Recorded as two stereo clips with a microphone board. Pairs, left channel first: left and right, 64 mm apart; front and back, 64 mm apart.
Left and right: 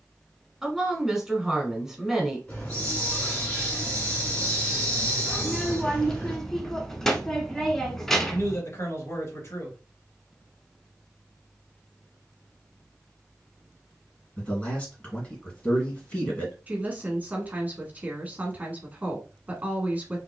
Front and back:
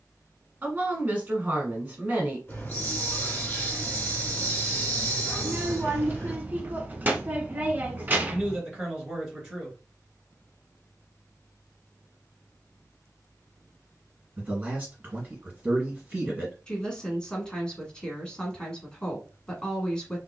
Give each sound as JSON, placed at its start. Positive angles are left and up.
{"t": 0.6, "sound": "a woman speaking", "azimuth_deg": -165, "distance_m": 1.1}
{"t": 2.5, "sound": "a hiss", "azimuth_deg": 35, "distance_m": 2.0}
{"t": 5.4, "sound": "a child speaking", "azimuth_deg": 165, "distance_m": 0.7}
{"t": 8.3, "sound": "a man speaking", "azimuth_deg": 100, "distance_m": 2.0}
{"t": 14.4, "sound": "a man speaking", "azimuth_deg": 140, "distance_m": 1.8}
{"t": 16.7, "sound": "a woman speaking", "azimuth_deg": -60, "distance_m": 1.5}